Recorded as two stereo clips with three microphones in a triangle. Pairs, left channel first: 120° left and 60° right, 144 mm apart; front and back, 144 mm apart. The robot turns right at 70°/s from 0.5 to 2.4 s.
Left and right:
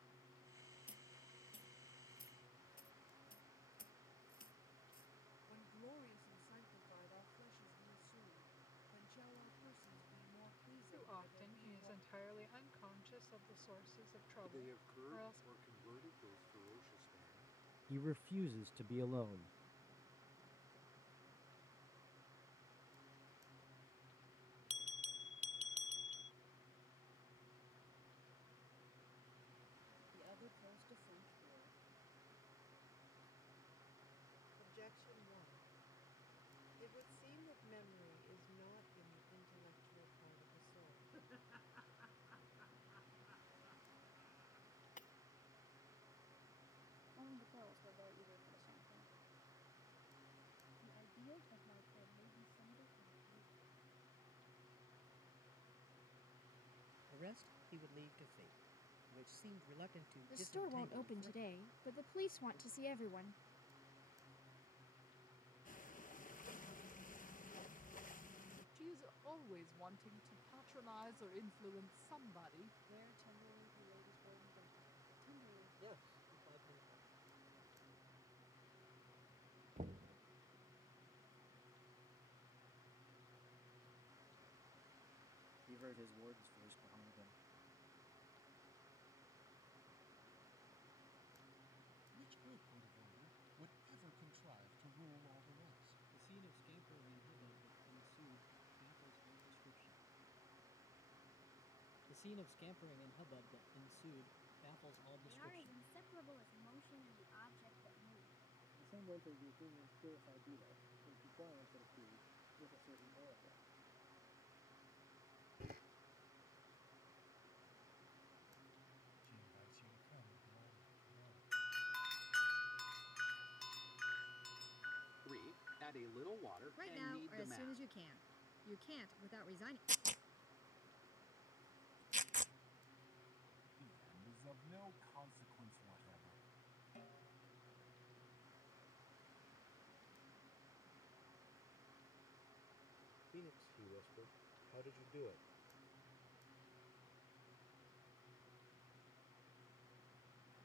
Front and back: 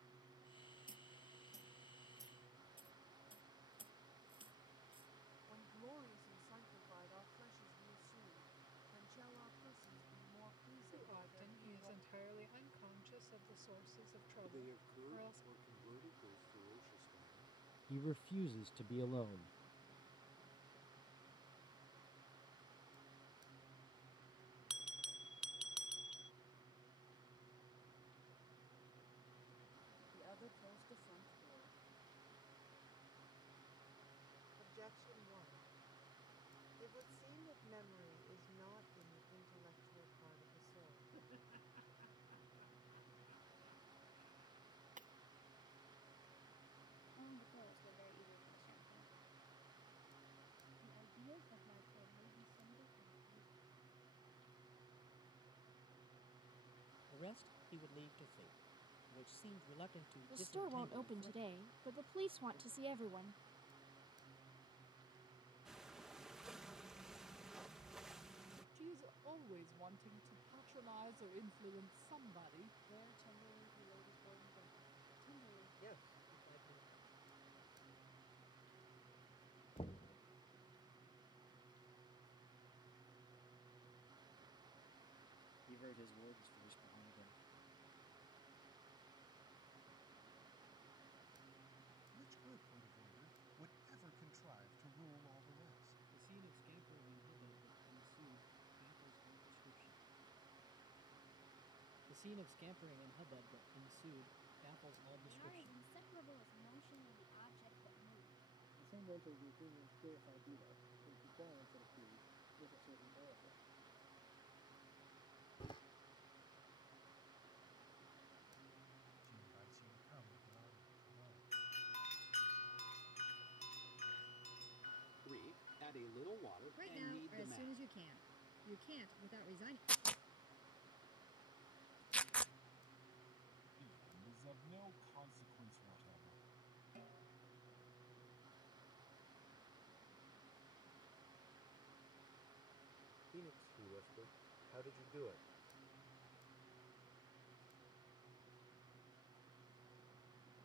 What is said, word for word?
When gloriously sanctified, our flesh is reassured. Then shall our persons be more pleasing. Too often he is entirely unconscious of the sources of trouble. They have curbed or, else... or converted those ferocious men. He refuses to be alone. The other closed the front door. Objection one. It would seem that memory is not in the intellectual part of the soul. Only the clothes were very easy for the shampoo. The ideas of my code may be similar to my view. The rest he would leave to fate, which seemed reluctant to The store won't open today, but the police want to see everyone. She is always wanting to patronize or influence somebody. Very tenderly, he laid his burden down. Tenderly. Yes. He heard his warden's voice behind him. Which good court of order would ever contrive to rule all the rest? The scene of scampering and hubbub that ensued baffles all description. The scene of scampering and hubbub that ensued baffles all description. They are as inseparable as motion and the object that moves. The same winter the Athenians purified Dido, and compliance it appeared with a certain oracle. She invites you to come with love. Three, add a little water right and now, knead or the as map. Soon as you can. You can't without resigning. The end is of no consequence whatever. Phoenix, he whispered, how did you do it?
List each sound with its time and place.
0.9 s a dropped coin: 20° left; by 5.1 s 125° left
5.5 s a woman speaking: 115° left
10.9 s a woman speaking: 155° right
14.4 s a man speaking: 145° right
17.9 s a man speaking: 10° left
24.7 s a bell: 95° right
30.1 s a woman speaking: 70° right
34.6 s a woman speaking: 115° left
41.1 s laughter: 150° right
45.0 s breaking glass: 150° left
47.2 s a woman speaking: 5° left
50.8 s a woman speaking: 150° left
57.1 s a man speaking: 50° right
60.3 s a woman speaking: 130° left
65.7 s breathing: 95° left
68.8 s a woman speaking: 145° right
72.9 s a woman speaking: 55° right
75.8 s a man speaking: 10° right
79.8 s knocking: 45° right
85.7 s a man speaking: 15° left
92.1 s a man speaking: 110° right
96.1 s a man speaking: 160° left
102.1 s a man speaking: 155° left
105.3 s a woman speaking: 45° left
108.8 s a man speaking: 130° right
115.6 s a door slam: 55° right
119.2 s a man speaking: 115° left
121.5 s a doorbell: 30° left
125.2 s a man speaking: 35° left
126.8 s a woman speaking: 150° right
129.9 s tearing paper: 80° right
133.8 s a man speaking: 135° right
136.9 s a snare drum: 155° left
143.3 s a man speaking: 105° left